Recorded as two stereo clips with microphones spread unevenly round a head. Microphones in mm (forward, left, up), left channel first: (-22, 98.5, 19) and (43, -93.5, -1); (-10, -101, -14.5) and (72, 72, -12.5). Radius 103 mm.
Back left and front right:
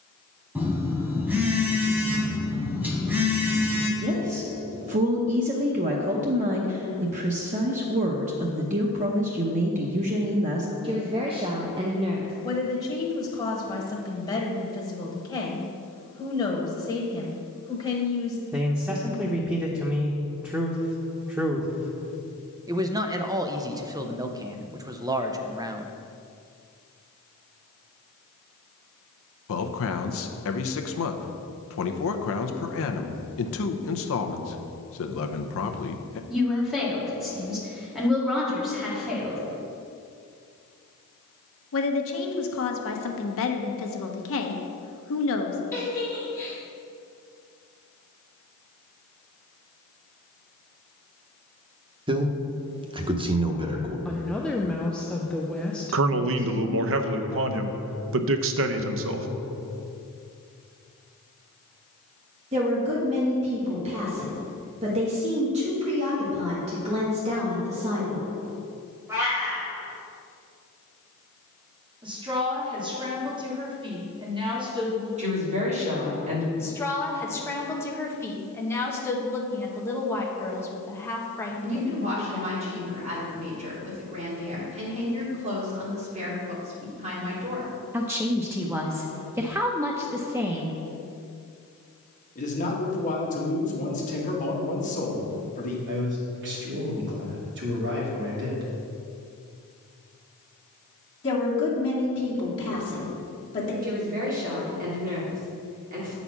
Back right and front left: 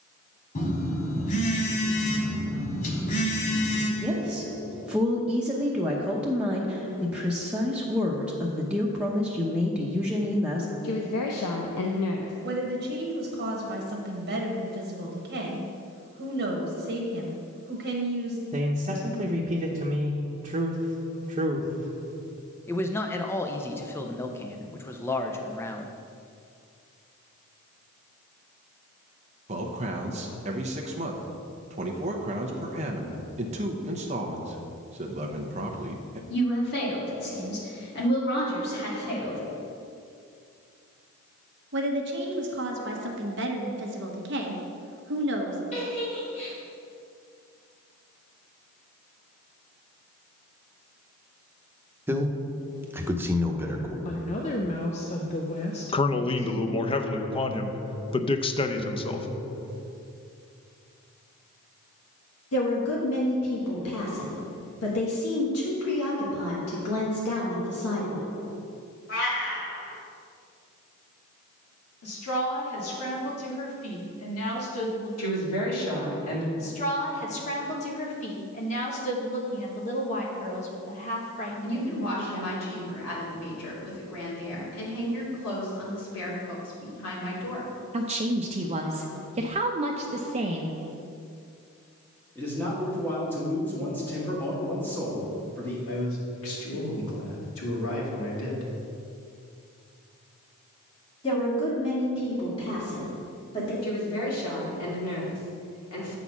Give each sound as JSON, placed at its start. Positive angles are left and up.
{"t": 0.6, "sound": "a phone buzzing", "azimuth_deg": -155, "distance_m": 1.3}
{"t": 4.0, "sound": "a woman speaking", "azimuth_deg": -20, "distance_m": 0.7}
{"t": 10.8, "sound": "a woman speaking", "azimuth_deg": -140, "distance_m": 0.6}
{"t": 12.4, "sound": "a woman speaking", "azimuth_deg": 40, "distance_m": 1.1}
{"t": 18.5, "sound": "a man speaking", "azimuth_deg": 5, "distance_m": 0.8}
{"t": 22.7, "sound": "a man speaking", "azimuth_deg": -60, "distance_m": 0.5}
{"t": 29.5, "sound": "a man speaking", "azimuth_deg": 120, "distance_m": 0.7}
{"t": 36.3, "sound": "a woman speaking", "azimuth_deg": -160, "distance_m": 2.0}
{"t": 41.7, "sound": "a woman speaking", "azimuth_deg": 95, "distance_m": 1.0}
{"t": 45.7, "sound": "a giggle", "azimuth_deg": -175, "distance_m": 3.0}
{"t": 52.1, "sound": "a man speaking", "azimuth_deg": -15, "distance_m": 0.9}
{"t": 54.0, "sound": "a woman speaking", "azimuth_deg": -160, "distance_m": 0.5}
{"t": 55.9, "sound": "a man speaking", "azimuth_deg": -50, "distance_m": 0.6}
{"t": 62.5, "sound": "a woman speaking", "azimuth_deg": -130, "distance_m": 1.4}
{"t": 69.1, "sound": "a cat meowing", "azimuth_deg": -150, "distance_m": 2.5}
{"t": 72.0, "sound": "a woman speaking", "azimuth_deg": -140, "distance_m": 2.0}
{"t": 75.2, "sound": "a woman speaking", "azimuth_deg": -130, "distance_m": 2.5}
{"t": 76.6, "sound": "a woman speaking", "azimuth_deg": -170, "distance_m": 1.2}
{"t": 81.6, "sound": "a woman speaking", "azimuth_deg": -130, "distance_m": 2.5}
{"t": 87.9, "sound": "a woman speaking", "azimuth_deg": 5, "distance_m": 0.6}
{"t": 92.3, "sound": "a man speaking", "azimuth_deg": 165, "distance_m": 1.7}
{"t": 95.9, "sound": "a man speaking", "azimuth_deg": -105, "distance_m": 2.0}
{"t": 101.2, "sound": "a woman speaking", "azimuth_deg": 175, "distance_m": 2.0}
{"t": 103.8, "sound": "a woman speaking", "azimuth_deg": -120, "distance_m": 2.5}